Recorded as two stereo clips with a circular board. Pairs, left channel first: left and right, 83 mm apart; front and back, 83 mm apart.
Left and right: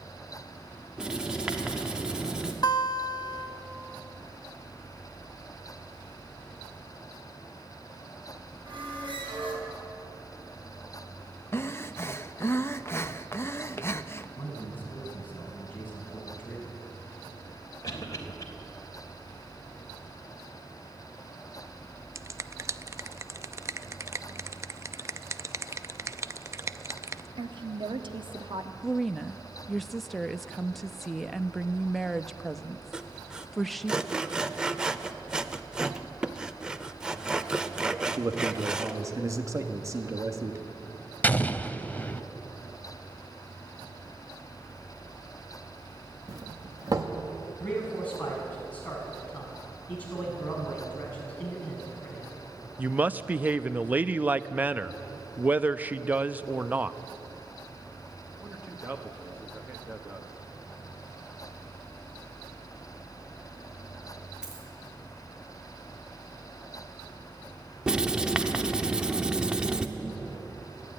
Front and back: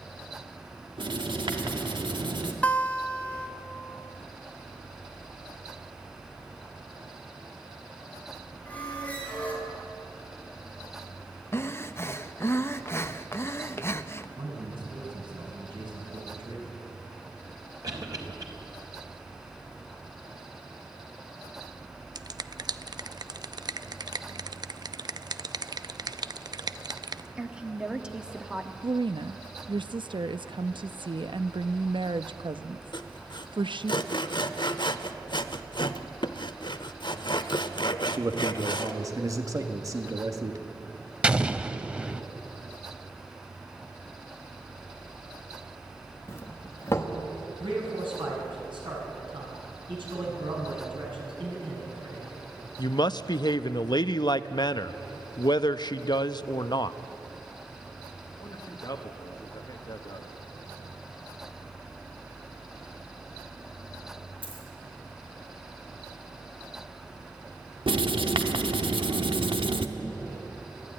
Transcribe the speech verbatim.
Never tasted hot. Lorena, your sister is come to see and bring you marriage presents, for she... She looked into her eyes, and his excitement seemed to lessen. Three or four spiders will start at the top, each going their own way in directions independent. You must behave in a ladylike manner, whether she does or not.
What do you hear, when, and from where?
1.0 s writing: 170° right, 2 m
2.6 s a guitar: 70° left, 1.3 m
8.7 s a squeak: 70° right, 5 m
11.5 s breathing: 45° left, 0.7 m
14.4 s a man speaking: 155° left, 6 m
17.8 s a cough: 140° left, 3.5 m
22.1 s a finger snap: 145° right, 0.5 m
27.4 s a woman speaking: 100° right, 1.4 m
28.8 s a woman speaking: straight behind, 0.7 m
32.9 s sawing: 10° right, 0.8 m
38.2 s a man speaking: 135° right, 1.5 m
41.2 s an explosion: 125° left, 0.7 m
46.3 s a doorbell: 55° right, 1.4 m
47.6 s a man speaking: 165° left, 7.5 m
52.8 s a woman speaking: 20° right, 0.6 m
58.4 s a man speaking: 30° right, 1.5 m
64.4 s a dropped coin: 170° right, 5 m
67.9 s writing: 170° right, 1.1 m